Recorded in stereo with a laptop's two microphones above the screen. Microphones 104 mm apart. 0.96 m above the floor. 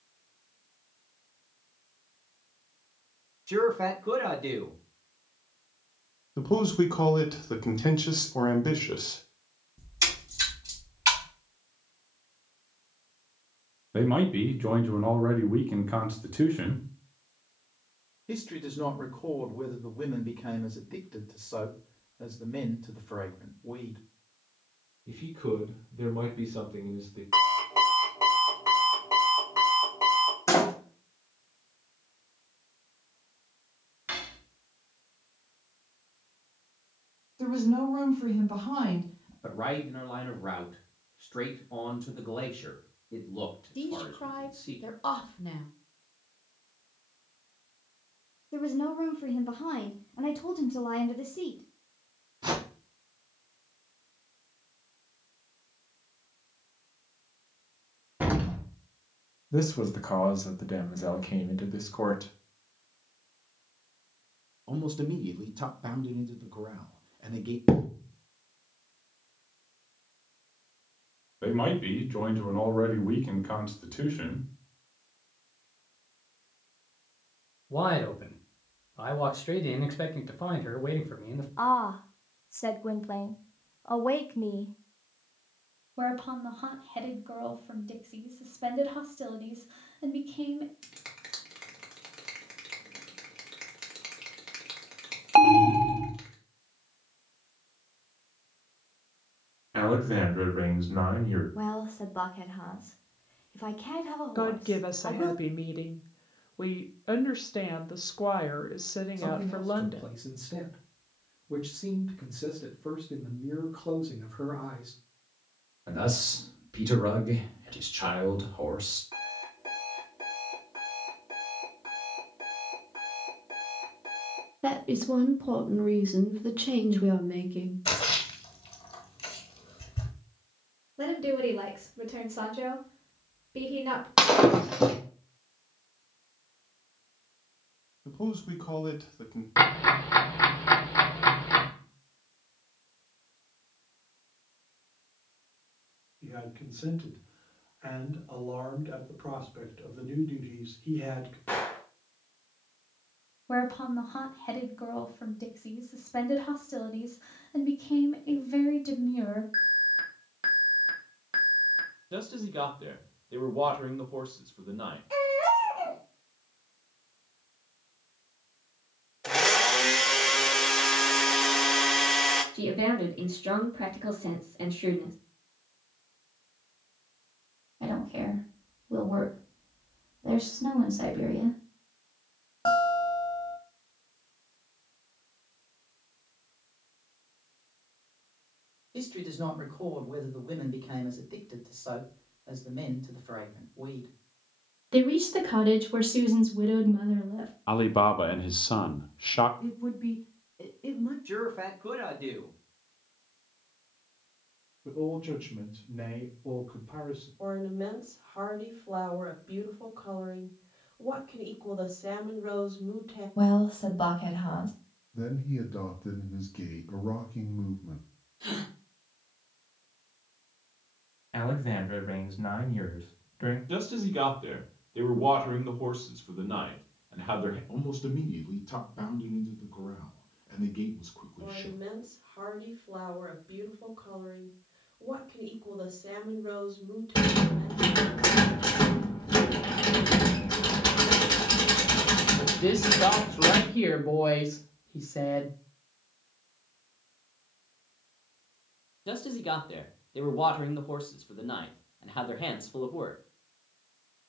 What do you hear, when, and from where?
3.5 s a man speaking: 30° right (ahead or behind), 0.7 m
6.4 s a man speaking: 40° left (ahead or behind), 0.7 m
9.8 s a splash: 35° right (ahead or behind), 1.1 m
13.9 s a man speaking: 15° right (ahead or behind), 0.7 m
18.3 s a man speaking: 10° right (ahead or behind), 1.8 m
25.1 s a man speaking: 75° right (ahead or behind), 2.5 m
27.3 s an alarm clock: 35° right (ahead or behind), 2.5 m
30.5 s a door slam: 30° left (ahead or behind), 1.1 m
34.1 s cutlery clinking: 20° right (ahead or behind), 1.1 m
37.4 s a woman speaking: 75° right (ahead or behind), 3 m
39.4 s a man speaking: 35° left (ahead or behind), 1.5 m
43.8 s a woman speaking: 60° left (ahead or behind), 0.8 m
48.5 s a woman speaking: 60° left (ahead or behind), 0.6 m
52.4 s a whoosh: 45° right (ahead or behind), 1.3 m
58.2 s an explosion: 15° right (ahead or behind), 1.1 m
59.5 s a man speaking: 35° left (ahead or behind), 0.8 m
64.7 s a man speaking: 45° right (ahead or behind), 0.6 m
67.7 s a thud: 5° left (ahead or behind), 1.6 m
71.4 s a man speaking: 15° left (ahead or behind), 2.0 m
77.7 s a man speaking: 35° left (ahead or behind), 0.7 m
81.6 s a woman speaking: 25° left (ahead or behind), 0.6 m
86.0 s a woman speaking: 70° right (ahead or behind), 1.2 m
90.8 s a finger snap: 5° right (ahead or behind), 1.7 m
95.3 s an alarm: 85° right, 0.8 m
99.7 s a man speaking: 75° right (ahead or behind), 2.5 m
101.5 s a woman speaking: 20° left (ahead or behind), 0.7 m
104.3 s a woman speaking: 40° left (ahead or behind), 0.6 m
109.2 s a man speaking: 5° right (ahead or behind), 1.3 m
115.9 s a man speaking: 40° right (ahead or behind), 2.5 m
119.1 s an alarm clock: 50° right (ahead or behind), 3.5 m
124.6 s a woman speaking: 15° right (ahead or behind), 0.7 m
127.8 s a splash: 55° left (ahead or behind), 1.1 m
131.0 s a woman speaking: 70° right (ahead or behind), 1.0 m
134.2 s breaking glass: 5° right (ahead or behind), 1.4 m
138.1 s a man speaking: 45° left (ahead or behind), 0.7 m
139.6 s ticking: 30° left (ahead or behind), 0.7 m
146.2 s a man speaking: 20° right (ahead or behind), 2.5 m
151.5 s a gunshot: 20° left (ahead or behind), 1.8 m
153.5 s a woman speaking: 30° left (ahead or behind), 1.6 m
159.5 s an alarm: 50° right (ahead or behind), 1.2 m
162.1 s a man speaking: 45° right (ahead or behind), 0.8 m
165.1 s a baby crying: 70° right (ahead or behind), 3 m
169.2 s a blender: centre (ahead or behind), 0.7 m
172.5 s a woman speaking: 60° right (ahead or behind), 1.8 m
177.8 s a woman speaking: 80° right, 2.5 m
182.7 s a guitar: 50° left (ahead or behind), 1.3 m
188.9 s a man speaking: 45° right (ahead or behind), 3 m
194.9 s a woman speaking: 60° right (ahead or behind), 1.1 m
197.7 s a man speaking: 55° left (ahead or behind), 0.5 m
199.6 s a woman speaking: 25° left (ahead or behind), 1.2 m
201.2 s a man speaking: 20° right (ahead or behind), 1.6 m
204.8 s a man speaking: 15° right (ahead or behind), 1.9 m
207.4 s a woman speaking: 30° right (ahead or behind), 3 m
213.4 s a woman speaking: 55° left (ahead or behind), 1.2 m
215.1 s a man speaking: 25° left (ahead or behind), 0.8 m
218.4 s a gasp: 45° right (ahead or behind), 3.5 m
221.3 s a man speaking: 65° left (ahead or behind), 1.1 m
223.7 s a man speaking: 75° right (ahead or behind), 1.7 m
227.7 s a man speaking: 45° left (ahead or behind), 0.9 m
231.4 s a woman speaking: 50° right (ahead or behind), 3.5 m
237.2 s a rattle: 45° left (ahead or behind), 1.1 m
242.6 s a woman speaking: 30° left (ahead or behind), 1.2 m
249.1 s a man speaking: 55° left (ahead or behind), 0.7 m